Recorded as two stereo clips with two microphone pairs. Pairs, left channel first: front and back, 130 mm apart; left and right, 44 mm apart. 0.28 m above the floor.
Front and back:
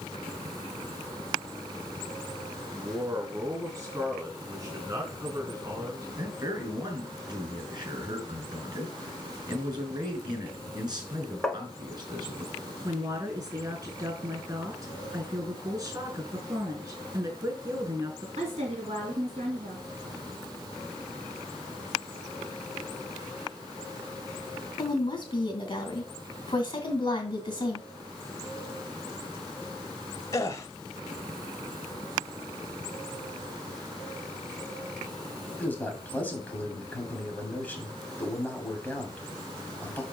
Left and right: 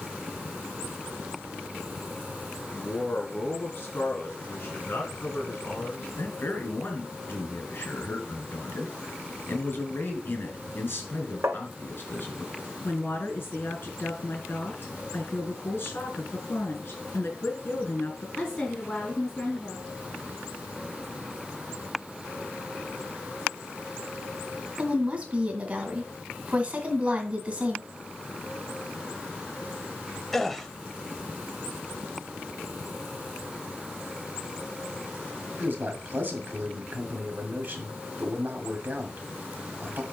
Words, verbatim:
wore a robe of scarlet, which did not cover his arms. That very one who had assured her confronted, and was arrayed in it, in spite of obvious visibility. When water is the object of my thought, I feel the cool shock of the plunge, and the quick building up the... I stayed a while with Miss Randall. Someone must be in the gallery, for a second blind did the same. Ugh. It was not pleasant to live in company of a notion that would not work out.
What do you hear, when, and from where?
2.7 s a man speaking: 120° left, 3 m
6.2 s a man speaking: 125° left, 3 m
11.4 s tapping: 85° right, 1.1 m
12.8 s a woman speaking: 125° left, 4 m
18.4 s a woman speaking: 160° left, 2.5 m
24.8 s a woman speaking: 40° right, 2.5 m
30.3 s a gasp: 5° left, 1.0 m
35.6 s a man speaking: 70° right, 2 m